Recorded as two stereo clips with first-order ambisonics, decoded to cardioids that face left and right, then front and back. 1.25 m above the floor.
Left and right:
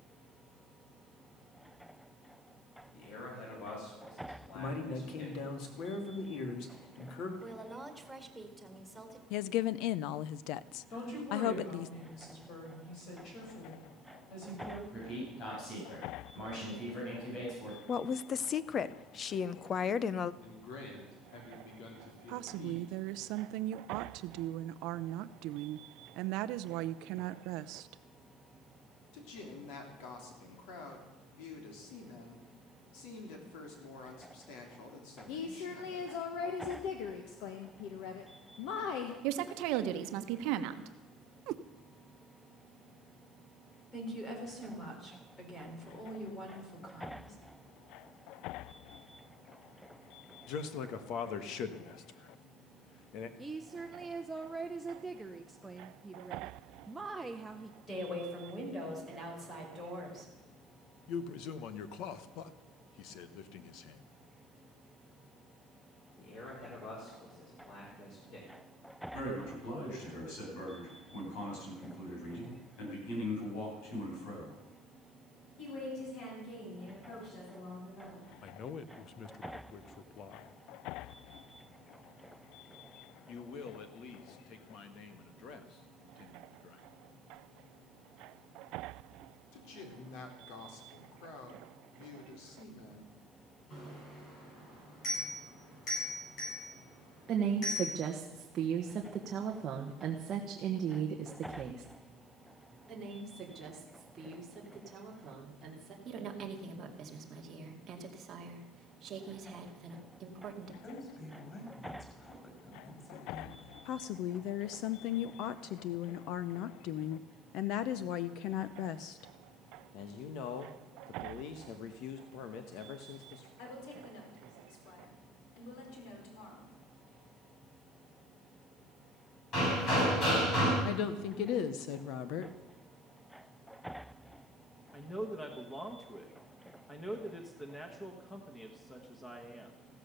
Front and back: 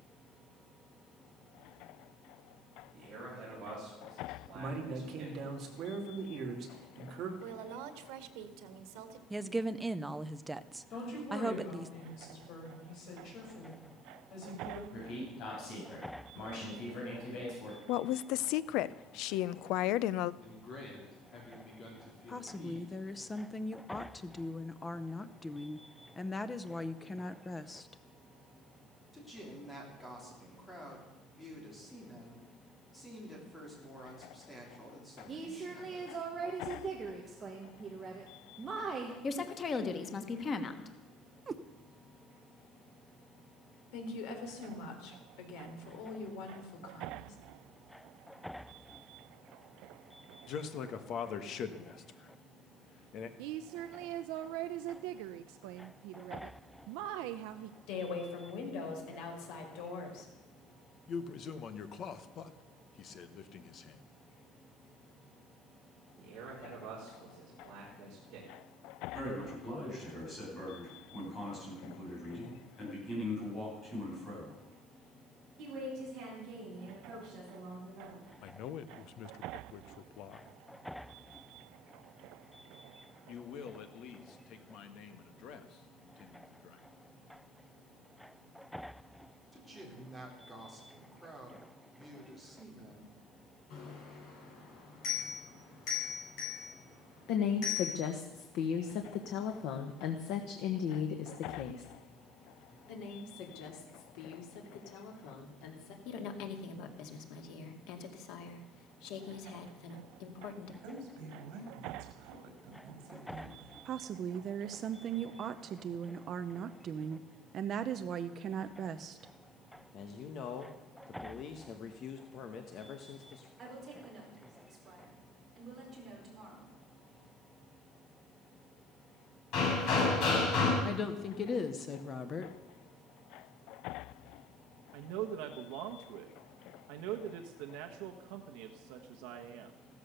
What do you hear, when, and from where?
2.9 s a man speaking: 115° left, 7.5 m
4.5 s a man speaking: 125° left, 3 m
7.4 s a woman speaking: straight behind, 1.8 m
9.3 s a woman speaking: 100° left, 0.5 m
10.9 s a woman speaking: 45° left, 7 m
14.9 s a man speaking: 40° left, 7 m
17.9 s a woman speaking: 30° left, 0.6 m
20.4 s a man speaking: 60° left, 3.5 m
22.3 s a woman speaking: 75° right, 0.6 m
29.1 s a man speaking: 85° left, 4 m
35.3 s a woman speaking: 110° left, 1.4 m
39.2 s a woman speaking: 65° right, 1.2 m
41.5 s a cat meowing: 115° right, 0.6 m
43.9 s a woman speaking: 15° left, 3.5 m
50.5 s a man speaking: 50° left, 1.3 m
53.4 s a woman speaking: 175° right, 0.7 m
57.9 s a woman speaking: 15° left, 4.5 m
61.1 s a man speaking: 55° left, 1.2 m
66.2 s a man speaking: 135° left, 3.5 m
69.1 s a man speaking: 75° left, 9.5 m
75.6 s a woman speaking: 120° left, 7.5 m
78.4 s a man speaking: 35° left, 0.8 m
83.3 s a man speaking: 45° left, 1.7 m
89.5 s a man speaking: 90° left, 3.5 m
93.7 s a bicycle bell: 35° left, 8 m
97.3 s a woman speaking: 30° right, 1.3 m
102.9 s a woman speaking: 15° right, 3 m
106.0 s a woman speaking: 25° right, 2.5 m
110.8 s a woman speaking: 155° left, 5.5 m
113.8 s a woman speaking: 125° left, 0.6 m
119.9 s a man speaking: 55° left, 1.0 m
123.6 s a woman speaking: 105° left, 5 m
129.5 s hammering: 35° left, 8.5 m
130.8 s a woman speaking: 65° left, 0.9 m
134.9 s a man speaking: 170° left, 1.2 m